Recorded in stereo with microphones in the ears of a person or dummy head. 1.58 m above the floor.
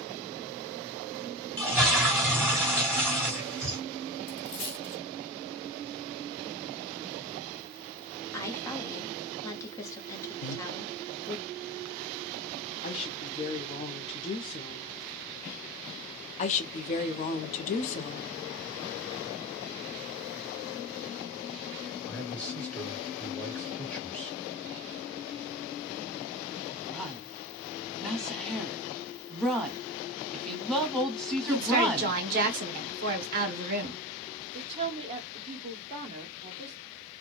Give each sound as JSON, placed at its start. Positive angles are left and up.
{"t": 1.6, "sound": "a toilet flushing", "side_deg": 5, "distance_m": 2.0}
{"t": 4.3, "sound": "a dropped coin", "side_deg": 50, "distance_m": 1.7}
{"t": 8.3, "sound": "a woman speaking", "side_deg": 15, "distance_m": 0.8}
{"t": 10.4, "sound": "breathing", "side_deg": 65, "distance_m": 0.7}
{"t": 12.8, "sound": "a woman speaking", "side_deg": 30, "distance_m": 0.5}
{"t": 16.4, "sound": "a woman speaking", "side_deg": 40, "distance_m": 0.5}
{"t": 22.1, "sound": "a man speaking", "side_deg": 10, "distance_m": 1.5}
{"t": 26.9, "sound": "a woman speaking", "side_deg": 5, "distance_m": 0.9}
{"t": 31.5, "sound": "a woman speaking", "side_deg": -55, "distance_m": 1.2}
{"t": 34.5, "sound": "a woman speaking", "side_deg": -30, "distance_m": 1.0}